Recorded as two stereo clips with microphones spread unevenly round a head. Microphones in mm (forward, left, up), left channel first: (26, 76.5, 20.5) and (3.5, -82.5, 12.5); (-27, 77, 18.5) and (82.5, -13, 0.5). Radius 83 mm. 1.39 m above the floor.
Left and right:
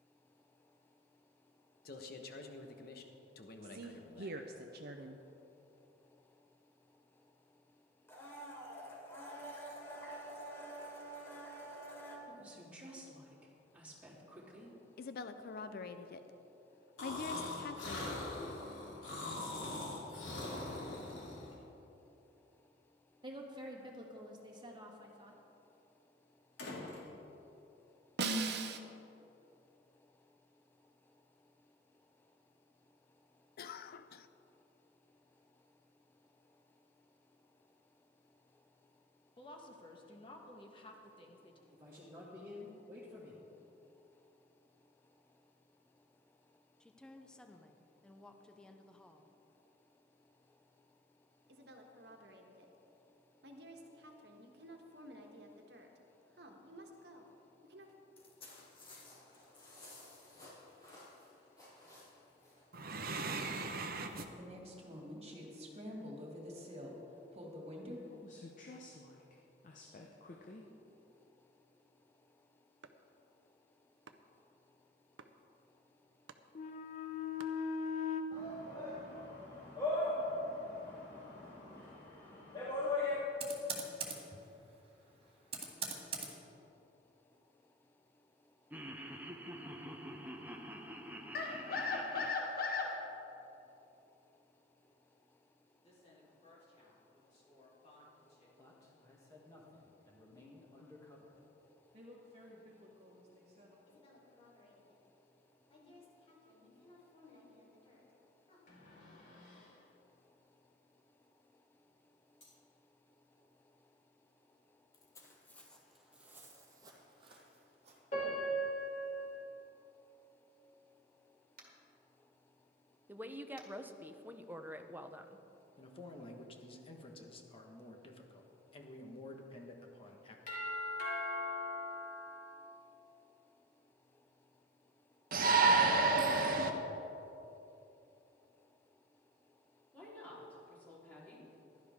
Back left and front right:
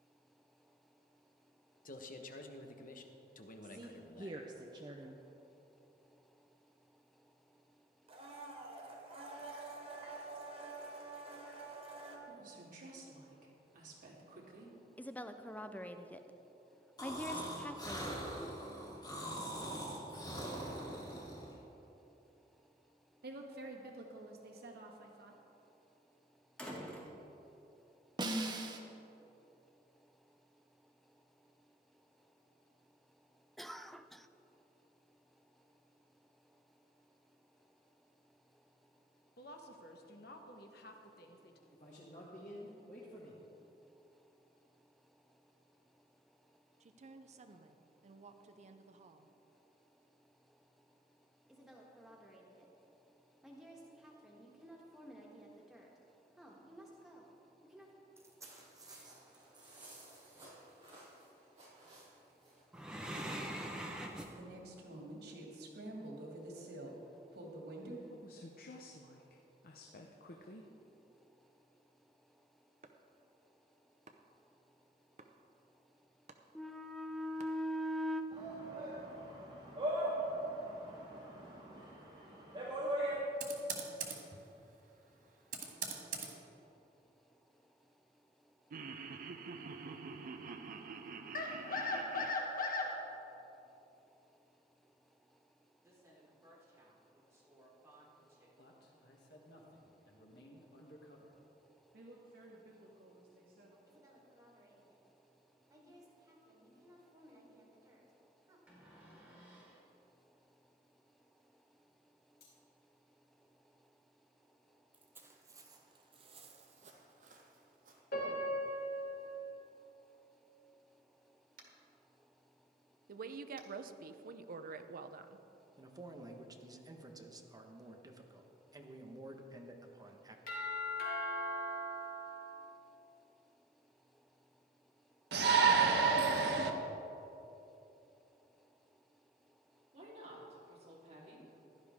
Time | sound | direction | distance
1.9 | a man speaking | 120° left | 1.2 m
3.6 | a woman speaking | 100° right | 0.6 m
8.1 | a blender | 10° left | 2.5 m
12.3 | a woman speaking | 15° right | 3.5 m
15.0 | a woman speaking | 60° left | 0.7 m
17.0 | snoring | 80° left | 3.5 m
23.2 | a woman speaking | 35° right | 1.8 m
26.6 | a door slam | 60° left | 2.5 m
28.2 | a snare drum | 100° right | 0.7 m
33.6 | a cough | 50° left | 0.5 m
39.4 | a woman speaking | 145° left | 1.4 m
41.7 | a man speaking | 170° right | 1.9 m
46.8 | a woman speaking | 5° right | 0.7 m
51.5 | a woman speaking | 130° right | 1.4 m
58.2 | footsteps | 35° left | 2.5 m
62.7 | breathing | 120° right | 0.8 m
64.4 | a woman speaking | 45° right | 2.5 m
68.1 | a woman speaking | 130° left | 0.9 m
72.8 | chopping | 90° right | 0.6 m
76.5 | a flute | 60° left | 0.7 m
78.3 | a shout | 20° left | 2.5 m
83.4 | typing on a keyboard | 50° right | 1.7 m
88.7 | laughter | 20° right | 0.5 m
91.3 | a scream | 120° left | 1.6 m
95.8 | a woman speaking | 35° left | 4.5 m
98.6 | a man speaking | 155° left | 2 m
101.9 | a woman speaking | 50° right | 1.5 m
103.9 | a woman speaking | 30° left | 4 m
108.7 | a cupboard door | 40° left | 4.5 m
112.4 | cutlery clinking | 125° left | 4.5 m
114.9 | footsteps | 45° left | 1.6 m
118.1 | a piano | 130° left | 3.5 m
121.6 | tapping | 65° right | 1.6 m
123.1 | a woman speaking | 20° right | 0.7 m
125.8 | a man speaking | 25° left | 1.4 m
130.5 | a doorbell | 125° left | 3 m
135.3 | a shout | 65° right | 1.3 m
139.9 | a woman speaking | straight ahead | 4 m